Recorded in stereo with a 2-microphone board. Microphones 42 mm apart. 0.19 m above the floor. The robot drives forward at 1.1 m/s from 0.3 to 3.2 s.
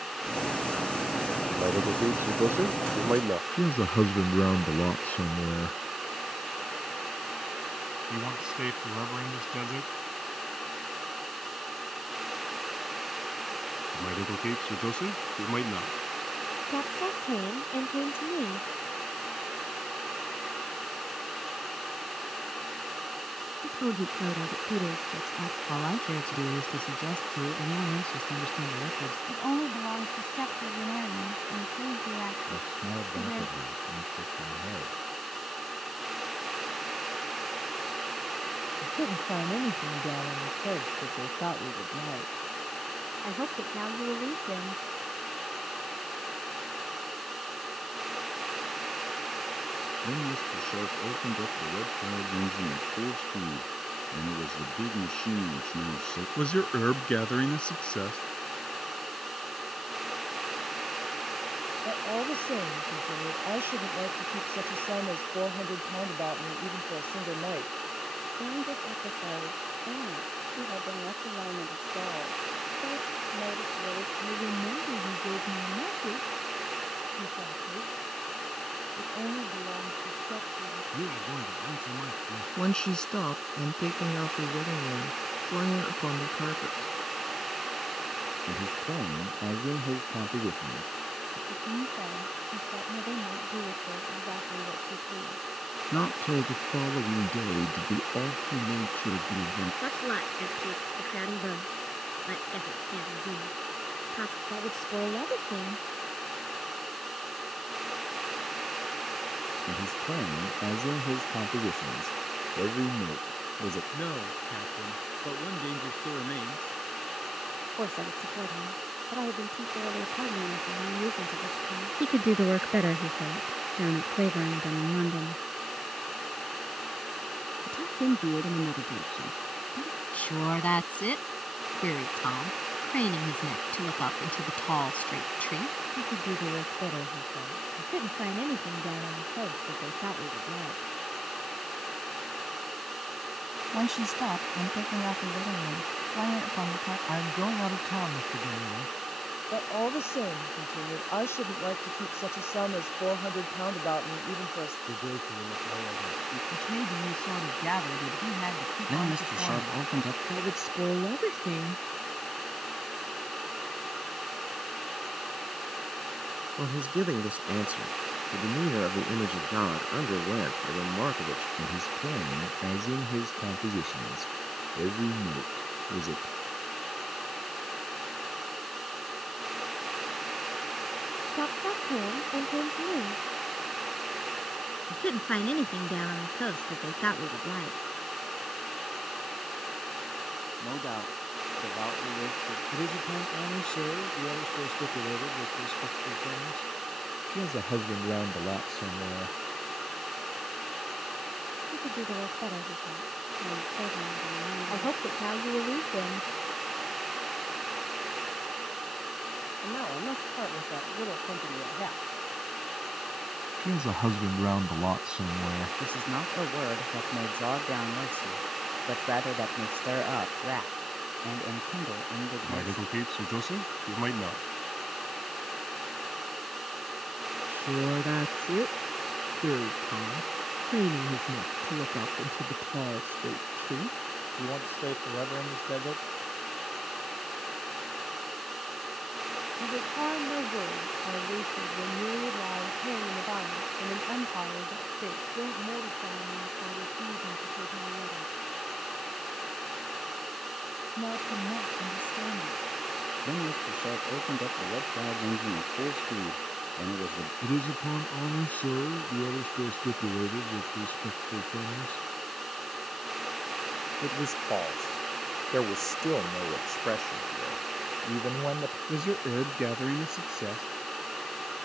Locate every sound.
1.5 s a man speaking: 70° right (ahead or behind); by 3.4 s 60° right (ahead or behind)
3.5 s a man speaking: 45° left (ahead or behind)
8.1 s a man speaking: 20° right (ahead or behind)
13.9 s a man speaking: 30° left (ahead or behind)
16.7 s a woman speaking: 60° left (ahead or behind)
23.6 s a woman speaking: 10° right (ahead or behind)
25.7 s a man speaking: 30° left (ahead or behind)
29.3 s a woman speaking: 30° left (ahead or behind)
32.5 s a man speaking: 25° right (ahead or behind)
38.8 s a woman speaking: 40° left (ahead or behind)
43.2 s a woman speaking: 20° right (ahead or behind)
50.0 s a man speaking: 20° left (ahead or behind)
56.4 s a man speaking: 25° left (ahead or behind)
61.9 s a woman speaking: 60° right (ahead or behind)
68.4 s a woman speaking: 20° right (ahead or behind)
74.2 s a woman speaking: 20° right (ahead or behind)
79.0 s a woman speaking: 25° right (ahead or behind)
80.9 s a man speaking: 40° right (ahead or behind)
82.6 s a woman speaking: 20° left (ahead or behind)
88.5 s a man speaking: 55° right (ahead or behind)
91.5 s a woman speaking: 60° right (ahead or behind)
95.9 s a woman speaking: 50° left (ahead or behind)
99.8 s a woman speaking: 30° left (ahead or behind)
104.5 s a woman speaking: 10° left (ahead or behind)
109.7 s a man speaking: 10° left (ahead or behind)
113.9 s a man speaking: 45° left (ahead or behind)
117.8 s a woman speaking: 75° right (ahead or behind)
122.0 s a woman speaking: 35° right (ahead or behind)
127.7 s a woman speaking: 25° left (ahead or behind)
130.1 s a woman speaking: 35° left (ahead or behind)
136.0 s a woman speaking: 70° left (ahead or behind)
137.8 s a woman speaking: 45° right (ahead or behind)
143.7 s a woman speaking: 5° right (ahead or behind)
147.1 s a man speaking: 10° left (ahead or behind)
149.5 s a woman speaking: 80° left
154.9 s a man speaking: 55° left (ahead or behind)
156.5 s a man speaking: 25° left (ahead or behind)
158.9 s a man speaking: 25° right (ahead or behind)
160.3 s a woman speaking: 10° right (ahead or behind)
166.6 s a man speaking: 35° right (ahead or behind)
171.6 s a man speaking: 5° right (ahead or behind)
181.3 s a woman speaking: 40° left (ahead or behind)
184.9 s a woman speaking: 30° left (ahead or behind)
190.6 s a man speaking: 40° left (ahead or behind)
192.7 s a man speaking: 20° left (ahead or behind)
197.3 s a man speaking: 5° left (ahead or behind)
201.7 s a woman speaking: 50° right (ahead or behind)
204.7 s a woman speaking: 45° left (ahead or behind)
209.6 s a man speaking: 80° left
213.6 s a man speaking: 20° right (ahead or behind)
215.8 s a man speaking: 55° right (ahead or behind)
222.4 s a man speaking: 5° left (ahead or behind)
227.5 s a woman speaking: 60° right (ahead or behind)
234.4 s a man speaking: 60° left (ahead or behind)
239.6 s a woman speaking: 20° right (ahead or behind)
245.3 s a woman speaking: 65° right (ahead or behind)
251.0 s a woman speaking: 45° left (ahead or behind)
253.2 s a man speaking: 30° right (ahead or behind)
257.4 s a man speaking: 40° left (ahead or behind)
264.0 s a man speaking: 10° left (ahead or behind)
268.9 s a man speaking: 15° right (ahead or behind)